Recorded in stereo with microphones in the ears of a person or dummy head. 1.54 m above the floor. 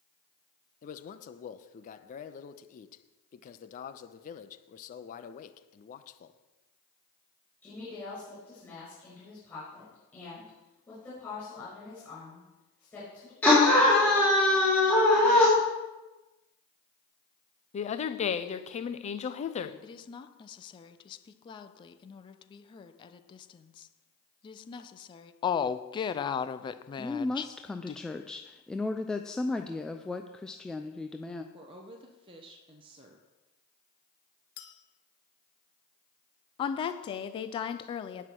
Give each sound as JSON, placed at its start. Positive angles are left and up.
{"t": 0.8, "sound": "a man speaking", "side_deg": 45, "distance_m": 0.9}
{"t": 7.6, "sound": "a woman speaking", "side_deg": 20, "distance_m": 6.0}
{"t": 13.4, "sound": "a scream", "side_deg": 5, "distance_m": 3.0}
{"t": 17.7, "sound": "a woman speaking", "side_deg": 40, "distance_m": 0.8}
{"t": 19.8, "sound": "a woman speaking", "side_deg": 25, "distance_m": 0.9}
{"t": 25.4, "sound": "a woman speaking", "side_deg": 30, "distance_m": 0.6}
{"t": 27.0, "sound": "a woman speaking", "side_deg": 0, "distance_m": 0.5}
{"t": 31.5, "sound": "a woman speaking", "side_deg": -35, "distance_m": 1.1}
{"t": 34.6, "sound": "a clink", "side_deg": 55, "distance_m": 0.9}
{"t": 36.6, "sound": "a woman speaking", "side_deg": 30, "distance_m": 0.8}